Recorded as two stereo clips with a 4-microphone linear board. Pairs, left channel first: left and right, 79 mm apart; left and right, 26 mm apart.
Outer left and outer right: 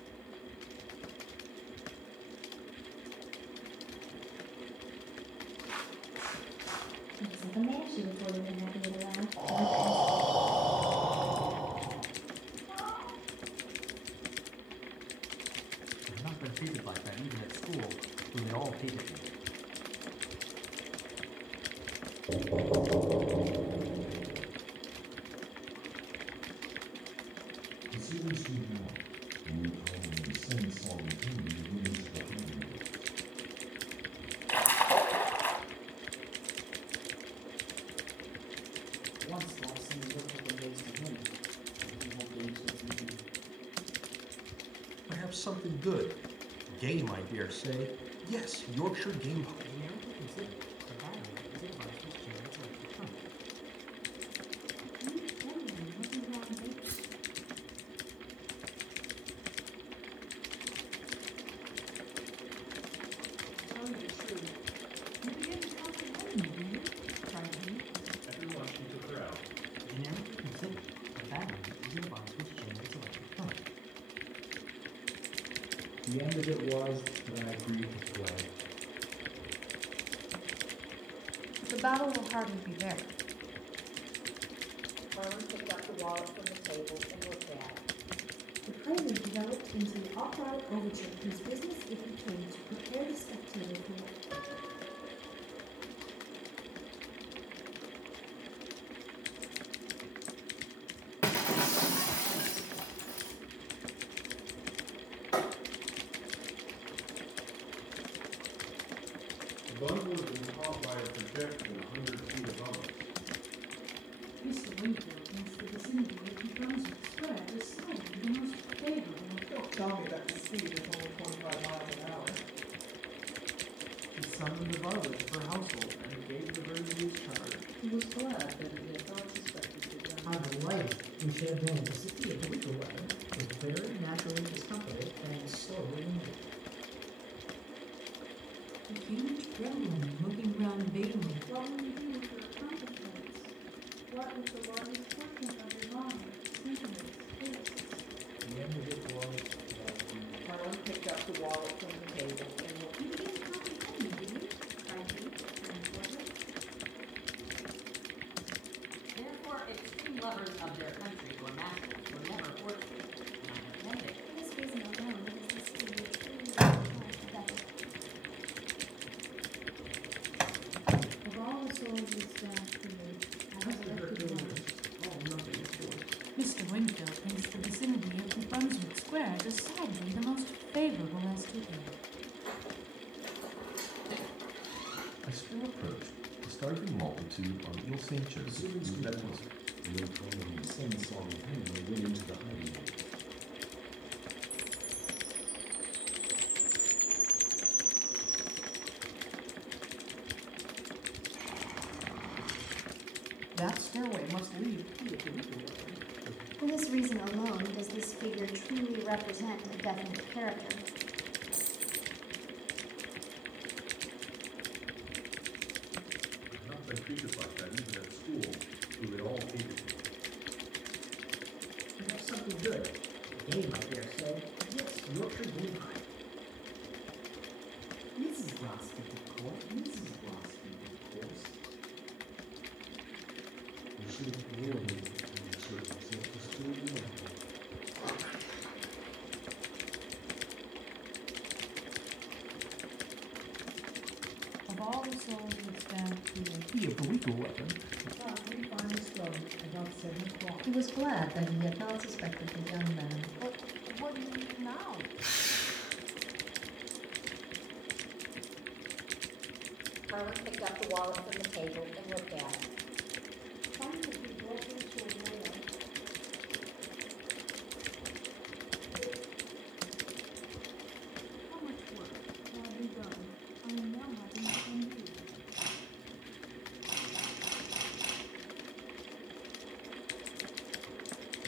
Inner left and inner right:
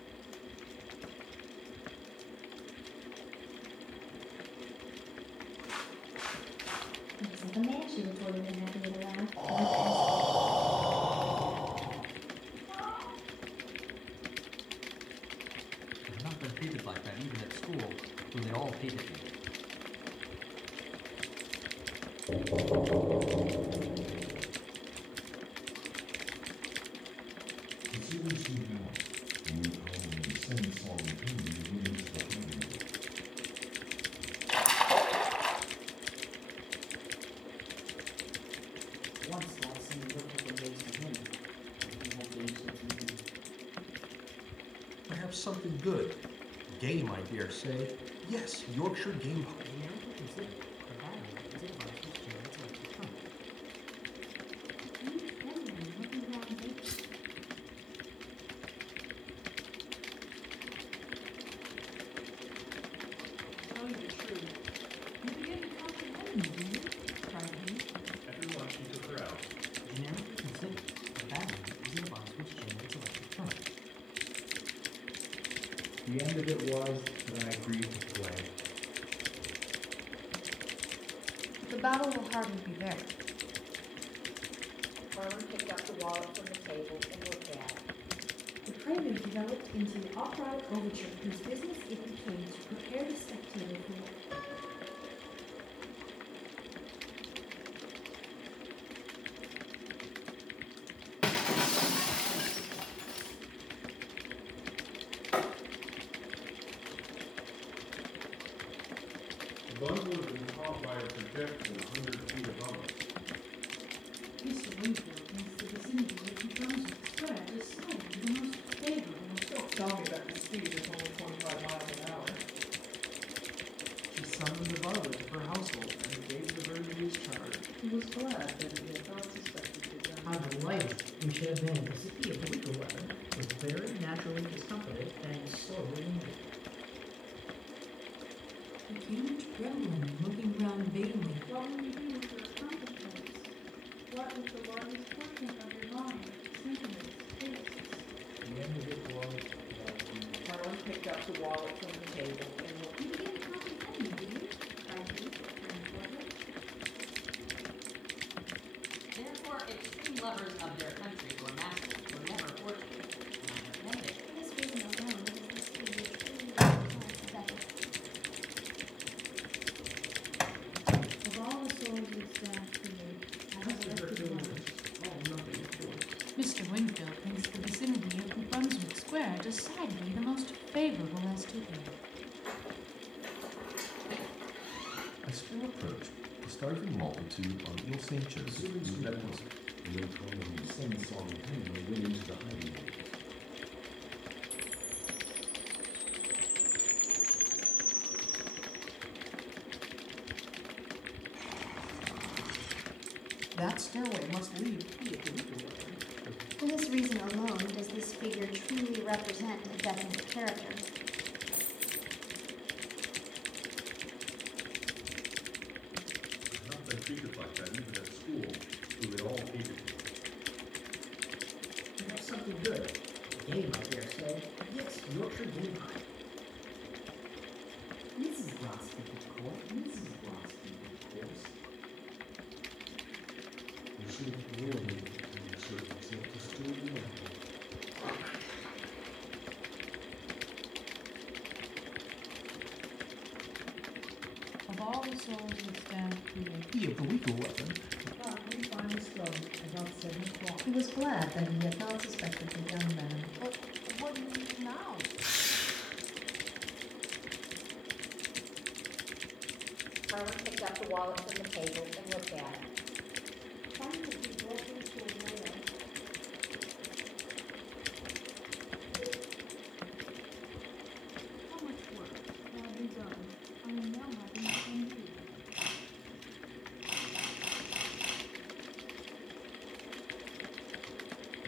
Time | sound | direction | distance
5.6 | footsteps | 10° left (ahead or behind) | 1.7 m
7.2 | a woman speaking | 20° left (ahead or behind) | 4 m
9.4 | breathing | 10° right (ahead or behind) | 5 m
12.7 | a cat meowing | 25° left (ahead or behind) | 1.5 m
16.1 | a man speaking | 40° left (ahead or behind) | 1.4 m
22.3 | knocking | 5° left (ahead or behind) | 5 m
27.9 | a man speaking | 50° right (ahead or behind) | 5 m
34.5 | a splash | 30° left (ahead or behind) | 0.9 m
39.2 | a man speaking | 75° left (ahead or behind) | 5.5 m
45.1 | a man speaking | centre (ahead or behind) | 1.0 m
49.6 | a man speaking | 5° right (ahead or behind) | 1.8 m
54.8 | a woman speaking | 40° left (ahead or behind) | 2 m
56.8 | cutlery clinking | 30° left (ahead or behind) | 1.7 m
63.6 | a woman speaking | 60° left (ahead or behind) | 2 m
65.2 | a woman speaking | 25° left (ahead or behind) | 1.9 m
68.3 | a man speaking | 50° left (ahead or behind) | 3.5 m
69.8 | a man speaking | 15° right (ahead or behind) | 1.8 m
76.1 | a man speaking | 70° left (ahead or behind) | 3 m
81.6 | a woman speaking | centre (ahead or behind) | 1.0 m
85.1 | a woman speaking | 75° left (ahead or behind) | 6.5 m
88.7 | a woman speaking | 45° left (ahead or behind) | 3.5 m
94.3 | a piano | 5° left (ahead or behind) | 0.8 m
101.2 | breaking glass | 35° left (ahead or behind) | 1.7 m
105.3 | a thud | 55° left (ahead or behind) | 3 m
109.7 | a man speaking | 50° left (ahead or behind) | 3.5 m
114.4 | a woman speaking | 35° left (ahead or behind) | 2.5 m
119.5 | a woman speaking | 40° left (ahead or behind) | 3.5 m
124.1 | a man speaking | 25° left (ahead or behind) | 2 m
127.8 | a woman speaking | 80° left | 5 m
130.2 | a man speaking | 50° right (ahead or behind) | 1.7 m
132.2 | a man speaking | 60° right (ahead or behind) | 2 m
138.9 | a woman speaking | 10° right (ahead or behind) | 1.9 m
141.5 | a woman speaking | 35° right (ahead or behind) | 3.5 m
148.4 | a man speaking | 10° right (ahead or behind) | 4 m
150.4 | a woman speaking | 15° left (ahead or behind) | 4 m
153.0 | a woman speaking | centre (ahead or behind) | 2.5 m
159.2 | a man speaking | 25° left (ahead or behind) | 1.8 m
164.3 | a woman speaking | 30° right (ahead or behind) | 1.6 m
166.6 | a door slam | 15° right (ahead or behind) | 0.7 m
171.2 | a woman speaking | 45° right (ahead or behind) | 2.5 m
173.6 | a woman speaking | centre (ahead or behind) | 2.0 m
176.4 | a woman speaking | 30° right (ahead or behind) | 1.1 m
182.4 | a squeak | 85° left | 4.5 m
185.3 | a man speaking | 15° right (ahead or behind) | 1.2 m
188.4 | a man speaking | 65° left (ahead or behind) | 2.5 m
194.5 | a chime | 85° right | 1.6 m
201.3 | a whoosh | 10° left (ahead or behind) | 1.5 m
203.6 | a woman speaking | 20° right (ahead or behind) | 1.4 m
205.0 | a man speaking | 50° left (ahead or behind) | 2.5 m
206.6 | a woman speaking | 35° left (ahead or behind) | 1.5 m
211.5 | a dropped coin | 80° right | 0.8 m
216.5 | a man speaking | 30° left (ahead or behind) | 3 m
222.0 | a man speaking | 15° left (ahead or behind) | 3.5 m
228.2 | a man speaking | 5° left (ahead or behind) | 2 m
229.7 | a man speaking | 40° left (ahead or behind) | 3.5 m
234.0 | a man speaking | 5° left (ahead or behind) | 4.5 m
237.9 | a squeak | 55° left (ahead or behind) | 3.5 m
244.7 | a woman speaking | 35° right (ahead or behind) | 1.1 m
246.7 | a man speaking | 30° left (ahead or behind) | 1.2 m
248.2 | a woman speaking | 5° right (ahead or behind) | 4.5 m
250.7 | a woman speaking | 5° right (ahead or behind) | 1.2 m
253.4 | a woman speaking | 20° left (ahead or behind) | 1.2 m
255.2 | a drill | 10° left (ahead or behind) | 5 m
260.1 | a woman speaking | 5° right (ahead or behind) | 5.5 m
263.8 | a woman speaking | 10° right (ahead or behind) | 5 m
269.0 | a cowbell | 80° left | 6.5 m
271.5 | a woman speaking | 35° left (ahead or behind) | 1.6 m
274.4 | a camera shutter | 60° right (ahead or behind) | 3.5 m